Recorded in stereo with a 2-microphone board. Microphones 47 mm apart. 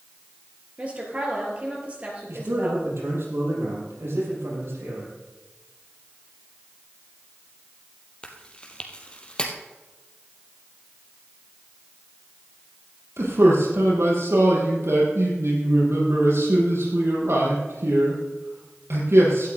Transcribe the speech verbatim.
Mister Carlyle came up the steps with Isabel. He stood up and turned slowly round, as if in front of his tailor. The first time I saw you that evening, you remember, as soon as we arrived here, I guess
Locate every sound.
0.8 s a woman speaking: 30° right (ahead or behind), 4 m
2.3 s a man speaking: 75° right (ahead or behind), 6 m
8.2 s chewing: 20° left (ahead or behind), 2.0 m
13.2 s a man speaking: 75° right (ahead or behind), 5.5 m